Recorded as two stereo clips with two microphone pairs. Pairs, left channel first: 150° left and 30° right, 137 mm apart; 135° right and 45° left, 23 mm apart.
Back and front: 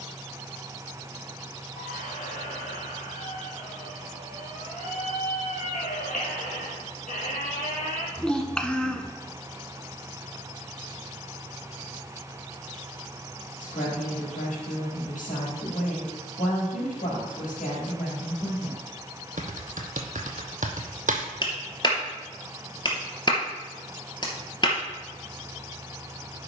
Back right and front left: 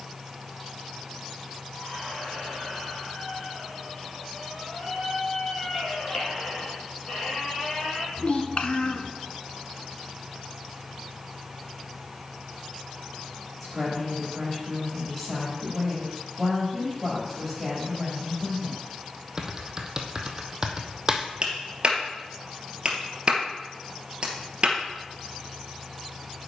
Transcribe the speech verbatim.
Scrubbing the French broom in each side of the wave, while huge rocks were scattered around in front of him.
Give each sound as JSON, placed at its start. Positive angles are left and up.
{"t": 1.8, "sound": "a squeak", "azimuth_deg": 170, "distance_m": 2.5}
{"t": 8.2, "sound": "a child speaking", "azimuth_deg": -130, "distance_m": 1.3}
{"t": 13.6, "sound": "a woman speaking", "azimuth_deg": 140, "distance_m": 4.5}
{"t": 19.4, "sound": "typing on a keyboard", "azimuth_deg": -20, "distance_m": 1.2}
{"t": 21.4, "sound": "a clap", "azimuth_deg": 95, "distance_m": 2.5}